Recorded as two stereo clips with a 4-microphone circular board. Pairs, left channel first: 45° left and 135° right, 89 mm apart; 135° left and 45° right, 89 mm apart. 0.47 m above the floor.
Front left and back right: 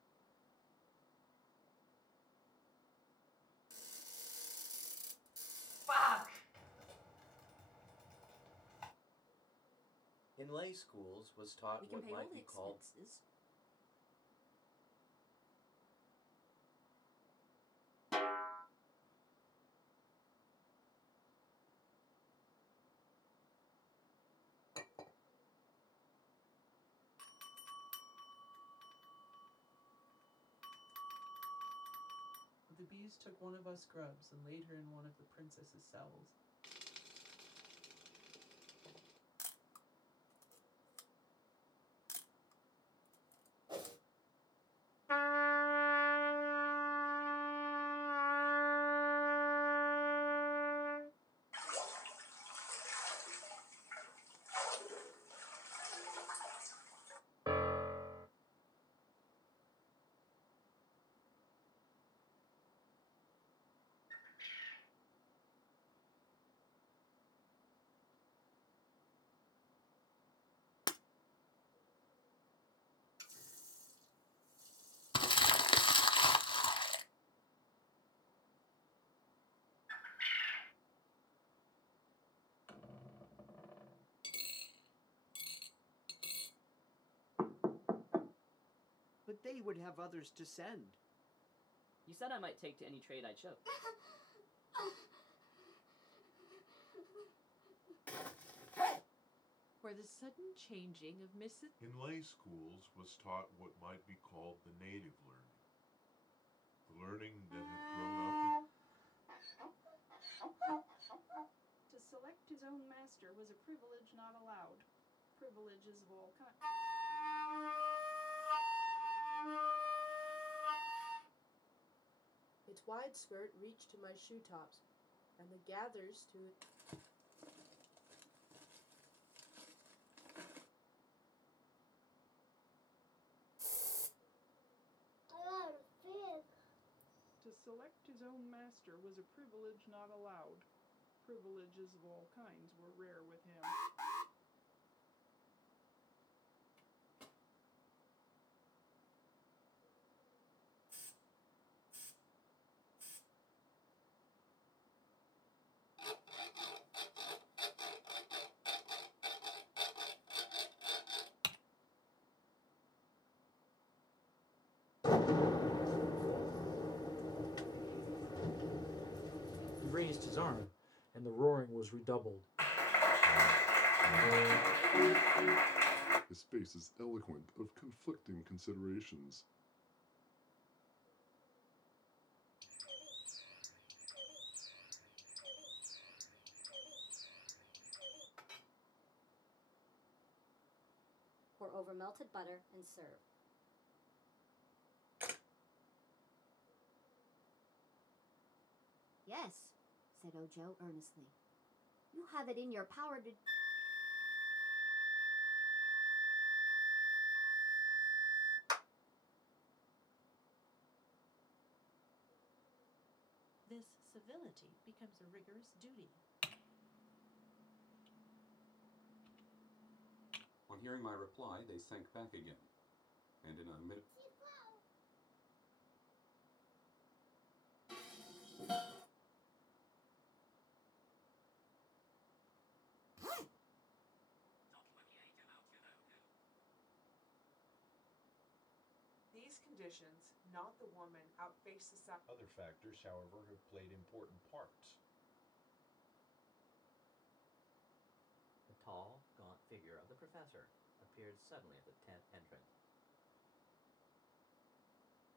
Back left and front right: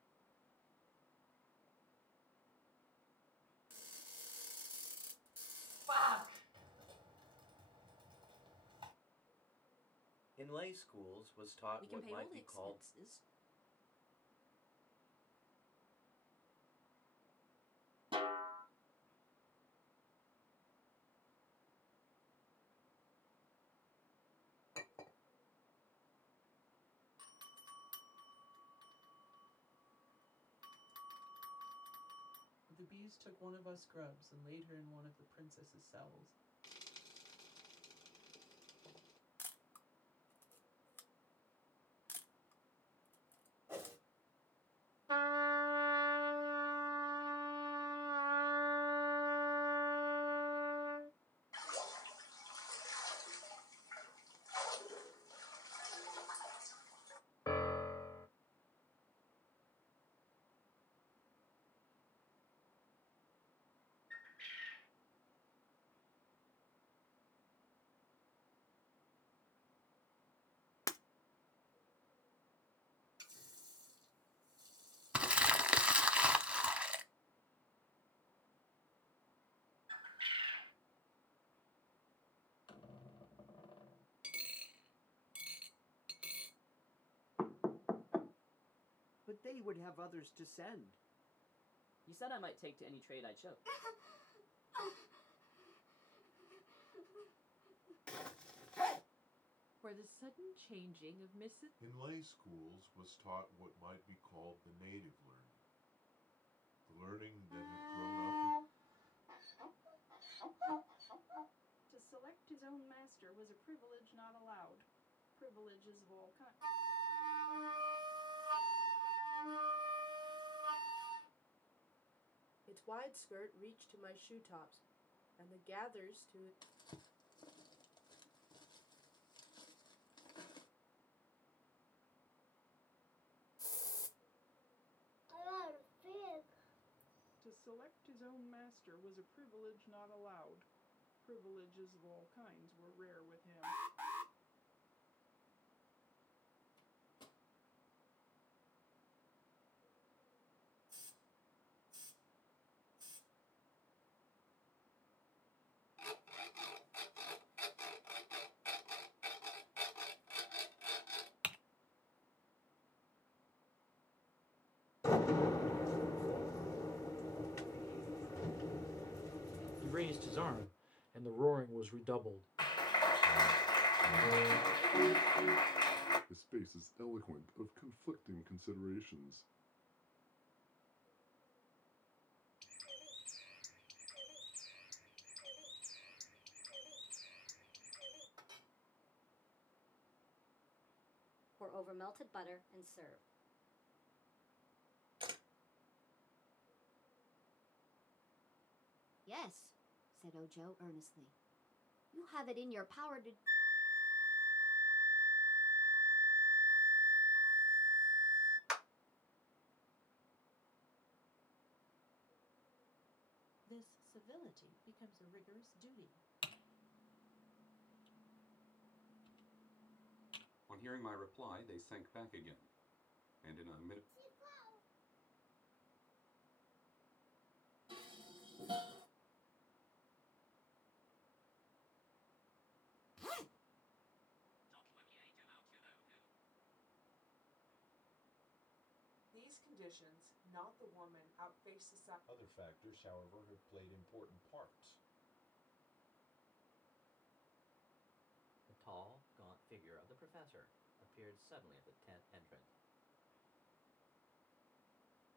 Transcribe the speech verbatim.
In lay schools was taught what might be called expenses. The bees took one of us grubs and laid her in one of the princess's cells. But they would have others to send. You said I might take to any trade I chose. For the sudden changing of Missus In lay schools was taught what might be called the native learning. The learning that had grown up in... To select his own master was a privilege not allowed. Privileges of all kinds. Its wide skirt reached to my shoe tops, and the gathers to it. To select his own master was a privilege not allowed. Privileges of all kinds were rare with him. Raised his arm, and the roaring was redoubled. His face is eloquent of conflicting considerations. Pour over melted butter and serve. Yes, said Ojo earnestly. You have it in your power to... This civility becomes a rigorous duty. On hearing my reply, they sank back again, and in a minute... These conditions, not the woman, outface society. Other factors, however, have played important parts. The tall, gaunt figure of the professor appeared suddenly at the tent entrance.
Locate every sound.
3.7 s crushing: 105° right, 2 m
5.9 s a shout: 55° right, 2 m
10.4 s a man speaking: 70° left, 1.3 m
11.8 s a woman speaking: 145° right, 1.0 m
18.1 s a snare drum: 45° right, 1.8 m
24.8 s a clink: 80° left, 1.4 m
27.2 s a doorbell: 40° right, 1.9 m
32.7 s a woman speaking: 90° right, 2.5 m
36.6 s frying: 150° left, 2.0 m
39.4 s a camera shutter: 85° left, 0.8 m
43.7 s a whoosh: 110° right, 1.3 m
45.1 s a trumpet: 15° right, 0.9 m
51.5 s a splash: 100° left, 0.6 m
57.5 s a piano: 175° right, 0.8 m
64.1 s a bird: 60° left, 1.4 m
70.9 s breaking glass: 85° left, 0.5 m
73.2 s a running tap: 90° right, 1.9 m
75.1 s crumpling: 30° left, 0.6 m
79.9 s a bird: 30° right, 0.7 m
82.7 s a squeak: 110° left, 0.7 m
84.2 s a dropped coin: 30° left, 0.6 m
87.4 s knocking: 145° right, 0.6 m
89.3 s a man speaking: 140° left, 0.7 m
92.1 s a man speaking: 160° left, 0.8 m
93.7 s a gasp: 75° left, 2.0 m
98.1 s a zipper: 75° left, 1.0 m
99.8 s a woman speaking: 35° right, 0.7 m
101.8 s a man speaking: 35° right, 1.5 m
107.5 s a shout: 80° right, 1.0 m
111.9 s a woman speaking: 175° right, 1.6 m
116.6 s a flute: 65° right, 2.5 m
122.7 s a woman speaking: 70° left, 1.2 m
126.6 s a drawer: 160° left, 0.9 m
133.6 s a hiss: straight behind, 0.6 m
135.3 s a child speaking: 115° right, 1.5 m
137.4 s a woman speaking: straight behind, 0.8 m
143.6 s an alarm: 10° left, 1.3 m
146.8 s a microwave: 150° left, 1.5 m
150.9 s a hiss: 70° right, 1.8 m
156.0 s an alarm clock: 70° left, 1.6 m
161.4 s typing on a keyboard: 120° right, 0.6 m
165.0 s a door slam: 80° left, 1.4 m
169.8 s a man speaking: 25° left, 1.0 m
172.6 s a clap: 100° left, 1.5 m
176.3 s a man speaking: 45° right, 0.9 m
182.6 s a bird: 140° right, 1.2 m
188.4 s a clink: 60° right, 1.2 m
191.6 s a woman speaking: 150° right, 1.1 m
195.2 s a camera shutter: 65° right, 0.8 m
199.3 s a woman speaking: 125° right, 0.8 m
203.5 s a flute: 105° right, 1.8 m
208.7 s a clap: 125° right, 1.4 m
213.7 s a woman speaking: 140° left, 1.3 m
216.4 s typing on a keyboard: 120° left, 0.8 m
220.7 s a man speaking: 65° left, 1.6 m
224.1 s a child speaking: 100° right, 1.5 m
227.9 s dishes clattering: 50° right, 1.6 m
233.2 s a zipper: 145° right, 0.7 m
234.7 s whispering: 70° left, 0.8 m
239.3 s a woman speaking: 55° right, 2.5 m
242.3 s a man speaking: 135° left, 1.7 m
248.7 s a man speaking: 105° right, 1.6 m